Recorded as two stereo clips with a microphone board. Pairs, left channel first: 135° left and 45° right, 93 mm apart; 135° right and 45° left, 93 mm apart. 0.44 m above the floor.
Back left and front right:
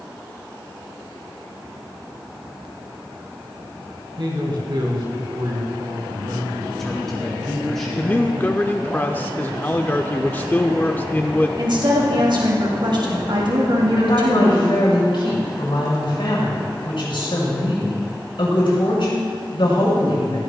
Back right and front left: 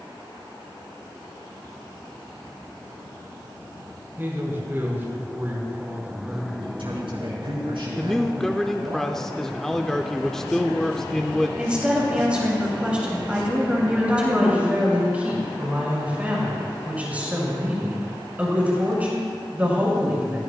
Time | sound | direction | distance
4.2 | a man speaking | 20° right | 4.5 m
6.6 | a man speaking | 50° left | 5 m
8.0 | a man speaking | 150° left | 0.7 m
11.6 | a woman speaking | 30° right | 2.5 m
14.0 | a woman speaking | 115° left | 6 m